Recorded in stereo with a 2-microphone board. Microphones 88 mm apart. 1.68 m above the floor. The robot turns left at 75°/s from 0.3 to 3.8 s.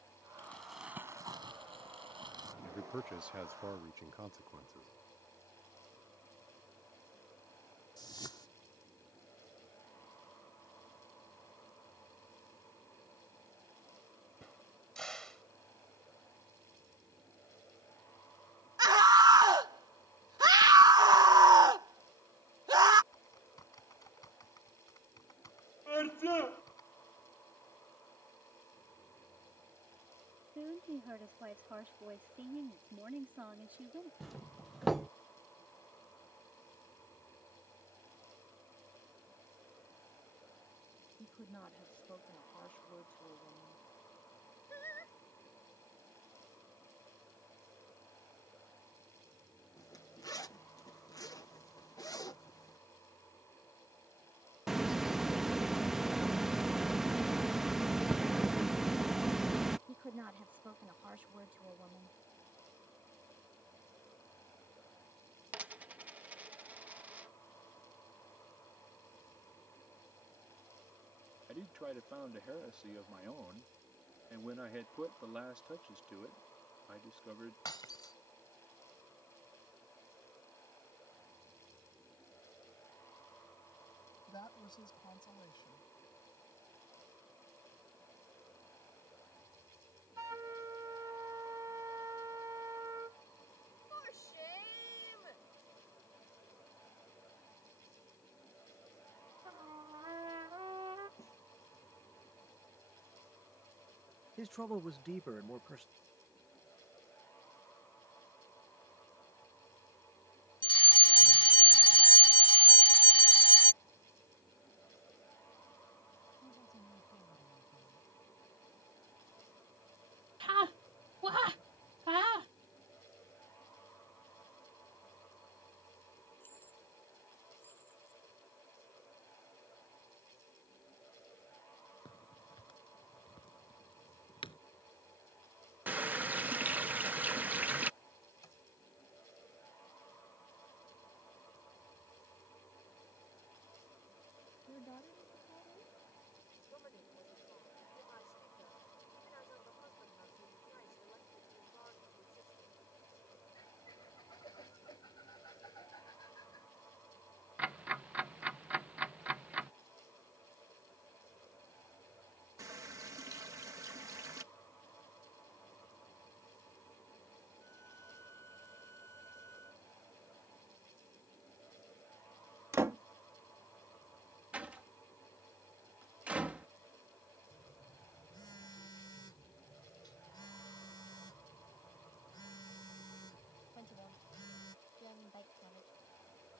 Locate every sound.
0.4 s crumpling: 25° left; by 2.5 s 140° right
2.6 s a man speaking: 30° left; by 4.9 s 55° right
8.0 s a whoosh: 50° left (ahead or behind)
14.4 s a crack: 5° left (ahead or behind)
18.8 s a scream: 45° right (ahead or behind)
23.1 s typing on a keyboard: 40° left (ahead or behind)
25.9 s a scream: 25° left (ahead or behind)
30.6 s a woman speaking: 20° right (ahead or behind)
34.2 s a doorbell: centre (ahead or behind)
41.2 s a woman speaking: 15° left (ahead or behind)
44.7 s singing: 25° left (ahead or behind)
49.8 s a zipper: 40° left (ahead or behind)
54.7 s a hiss: 5° right (ahead or behind)
59.9 s a woman speaking: 15° right (ahead or behind)
65.5 s a dropped coin: 15° right (ahead or behind)
71.5 s a man speaking: 10° right (ahead or behind)
77.7 s breaking glass: 50° left (ahead or behind)
84.3 s a woman speaking: 55° left (ahead or behind)
90.2 s a flute: 40° right (ahead or behind)
93.9 s a shout: 40° left (ahead or behind)
99.5 s a trumpet: 55° right (ahead or behind)
101.2 s a snare drum: 35° left (ahead or behind)
104.4 s a man speaking: centre (ahead or behind)
110.6 s a fire alarm: 65° left (ahead or behind)
116.4 s a woman speaking: 45° left (ahead or behind)
120.4 s a scream: 70° right (ahead or behind)
126.4 s keys jangling: 25° left (ahead or behind)
132.1 s a crack: 75° left (ahead or behind)
135.9 s a running tap: 20° right (ahead or behind)
138.4 s tapping: 45° left (ahead or behind)
144.7 s a woman speaking: 40° left (ahead or behind)
146.7 s a woman speaking: 35° left (ahead or behind)
153.6 s a squeak: 50° left (ahead or behind)
157.6 s ticking: 15° right (ahead or behind)
162.6 s a running tap: 40° right (ahead or behind)
167.6 s a violin: 30° left (ahead or behind)
172.7 s a door slam: 30° right (ahead or behind)
174.5 s a door slam: 15° right (ahead or behind)
177.5 s a phone buzzing: 55° left (ahead or behind)
183.8 s a woman speaking: 60° left (ahead or behind)